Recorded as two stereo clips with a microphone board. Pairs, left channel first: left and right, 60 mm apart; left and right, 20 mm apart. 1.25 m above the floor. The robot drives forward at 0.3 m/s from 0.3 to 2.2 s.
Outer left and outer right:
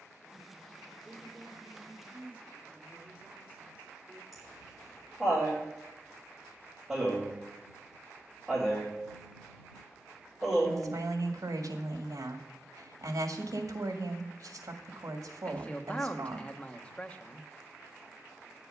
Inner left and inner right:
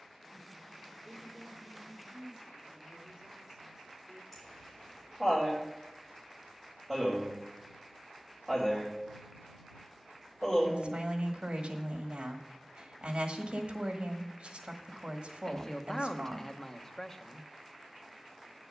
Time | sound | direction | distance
1.0 | a woman speaking | 20° right (ahead or behind) | 3.5 m
4.3 | laughter | centre (ahead or behind) | 4 m
10.6 | a woman speaking | 75° right (ahead or behind) | 1.8 m
15.5 | a man speaking | 20° left (ahead or behind) | 0.9 m